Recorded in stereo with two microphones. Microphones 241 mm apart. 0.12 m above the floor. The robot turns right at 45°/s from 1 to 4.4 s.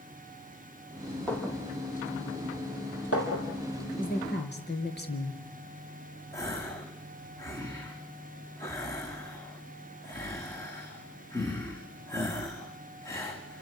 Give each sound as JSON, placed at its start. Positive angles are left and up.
{"t": 1.3, "sound": "a clink", "side_deg": 5, "distance_m": 4.0}
{"t": 4.0, "sound": "a woman speaking", "side_deg": 35, "distance_m": 2.5}
{"t": 6.3, "sound": "a gasp", "side_deg": 10, "distance_m": 3.5}